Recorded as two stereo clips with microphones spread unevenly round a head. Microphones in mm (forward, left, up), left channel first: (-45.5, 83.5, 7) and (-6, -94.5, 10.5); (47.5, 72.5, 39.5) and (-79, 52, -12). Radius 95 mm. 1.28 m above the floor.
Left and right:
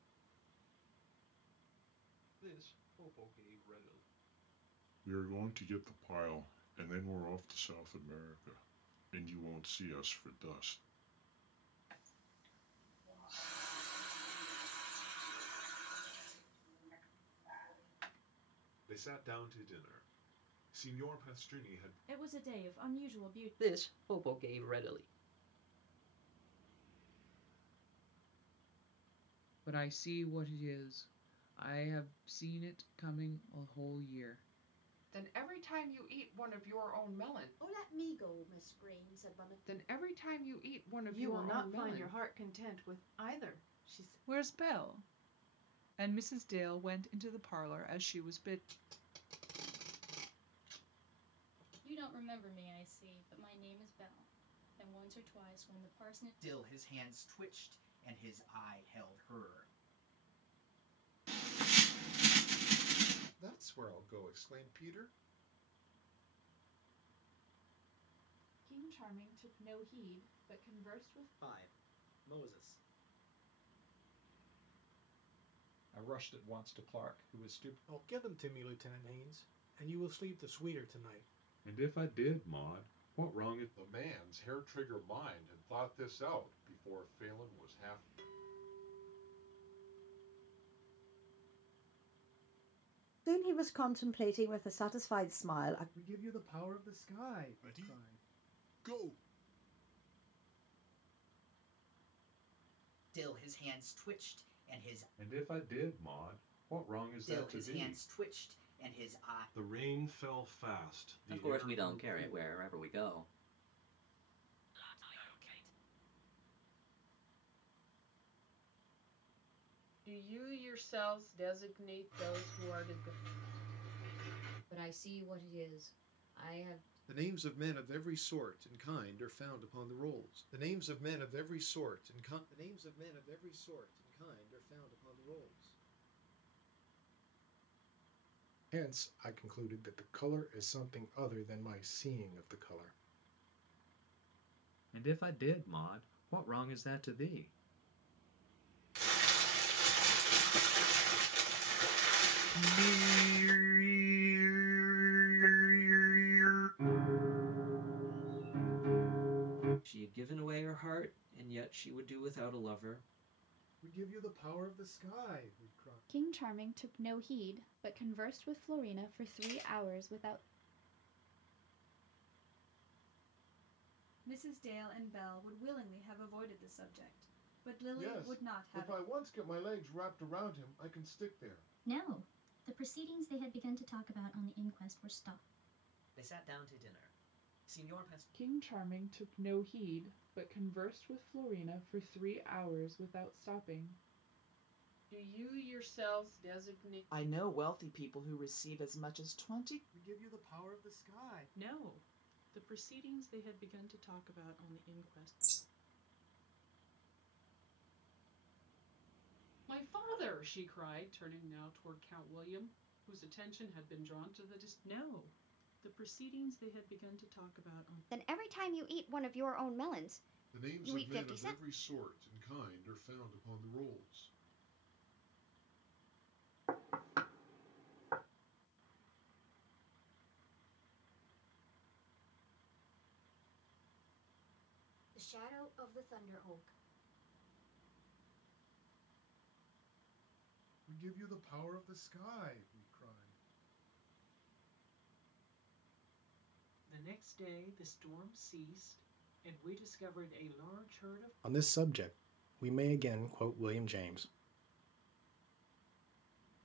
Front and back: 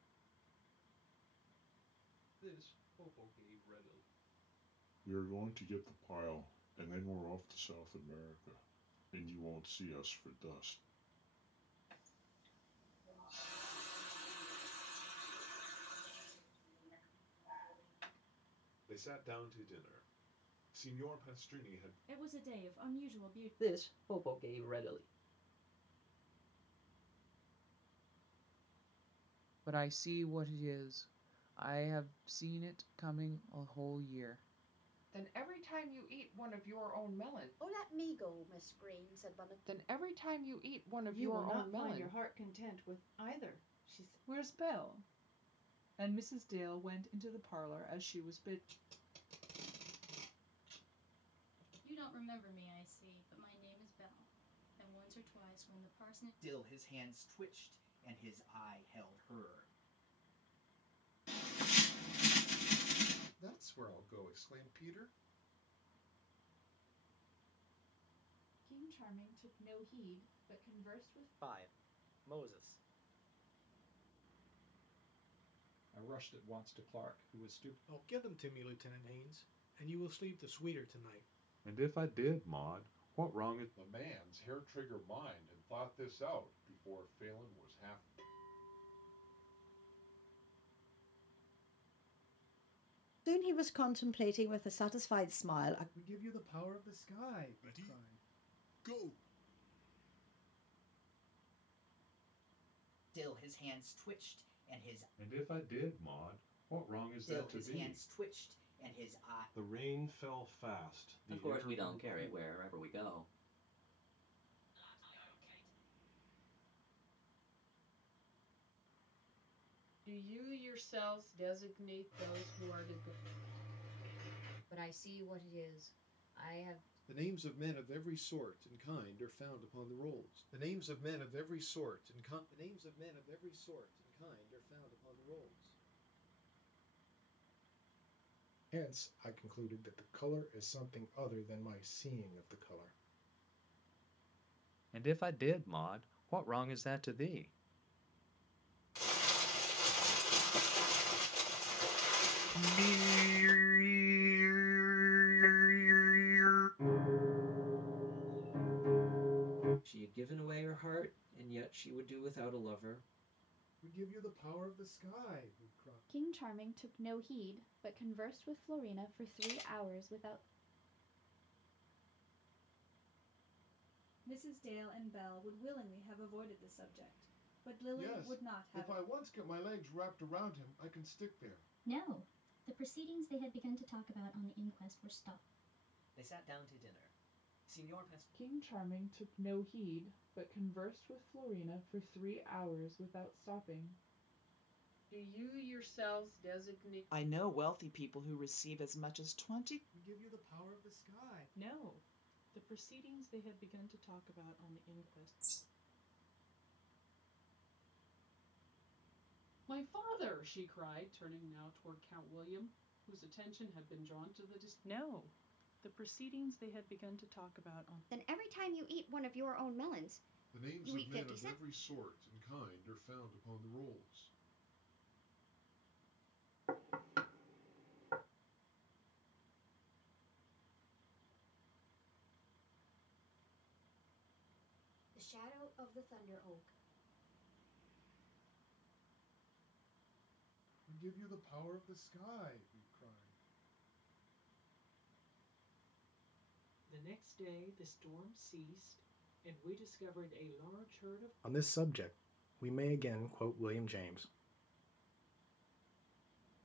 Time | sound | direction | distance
2.4 | a man speaking | 30° right | 3 m
5.0 | a man speaking | 60° right | 1.1 m
11.9 | a running tap | 45° right | 3 m
18.9 | a man speaking | 80° right | 2.5 m
22.1 | a woman speaking | 115° right | 0.9 m
23.6 | a man speaking | 75° right | 0.8 m
29.7 | a woman speaking | 130° left | 0.5 m
35.1 | a woman speaking | 80° right | 2 m
37.6 | a woman speaking | 95° left | 1.1 m
39.7 | a woman speaking | 130° left | 0.6 m
41.1 | a woman speaking | 45° right | 1.5 m
44.3 | a woman speaking | 110° right | 0.7 m
48.7 | tape being pulled | 145° right | 1.4 m
51.8 | a woman speaking | 15° right | 2 m
56.4 | a man speaking | 85° right | 2.5 m
61.3 | a bird | 20° right | 1.1 m
63.4 | a man speaking | 30° right | 1.4 m
68.7 | a woman speaking | straight ahead | 1.7 m
71.4 | a man speaking | 120° left | 0.8 m
75.9 | a man speaking | 105° right | 1.0 m
77.9 | a man speaking | 5° right | 0.8 m
81.7 | a man speaking | 130° left | 0.7 m
83.8 | a man speaking | 70° right | 2.5 m
88.2 | a clink | 65° right | 2.5 m
93.3 | a woman speaking | 30° left | 0.5 m
96.0 | a man speaking | straight ahead | 0.7 m
97.6 | a man speaking | 10° left | 0.6 m
103.1 | a man speaking | 55° right | 2 m
105.2 | a man speaking | straight ahead | 1.5 m
107.3 | a man speaking | 90° right | 1.8 m
109.5 | a man speaking | 70° right | 1.4 m
111.3 | a man speaking | 110° right | 1.4 m
114.8 | whispering | 60° right | 0.8 m
120.1 | a woman speaking | 155° right | 1.4 m
122.1 | a squeak | 55° right | 2 m
124.7 | a woman speaking | 20° right | 2 m
127.1 | a man speaking | 40° right | 0.7 m
130.5 | a man speaking | 100° right | 1.0 m
132.5 | a man speaking | 45° right | 2.5 m
138.7 | a man speaking | 45° right | 0.9 m
144.9 | a man speaking | 85° left | 0.5 m
148.9 | crumpling | 50° right | 2.5 m
152.6 | singing | 35° left | 0.7 m
156.8 | a piano | 75° right | 1.8 m
159.8 | a man speaking | 55° right | 2.5 m
163.8 | a man speaking | 40° right | 2.5 m
166.1 | a woman speaking | 105° right | 0.6 m
169.4 | a camera shutter | 55° left | 0.6 m
174.3 | a woman speaking | 75° right | 1.3 m
178.0 | a man speaking | 15° left | 1.1 m
181.8 | a woman speaking | 65° right | 3.5 m
186.2 | a man speaking | 50° right | 2.0 m
188.3 | a woman speaking | 80° right | 0.7 m
195.1 | a woman speaking | 20° right | 1.5 m
197.1 | a woman speaking | 50° left | 0.6 m
199.9 | a man speaking | 155° right | 1.6 m
201.6 | a woman speaking | 50° right | 1.1 m
205.4 | a bird | 110° right | 0.5 m
209.7 | a woman speaking | 65° right | 2.5 m
214.8 | a woman speaking | 90° left | 0.8 m
218.1 | a woman speaking | 165° right | 0.7 m
220.5 | a man speaking | 40° right | 1.9 m
226.7 | knocking | 150° right | 1.2 m
235.2 | a woman speaking | 70° right | 2.5 m
240.9 | a man speaking | 60° right | 1.5 m
246.9 | a woman speaking | 60° right | 3 m
251.4 | a man speaking | 95° right | 0.5 m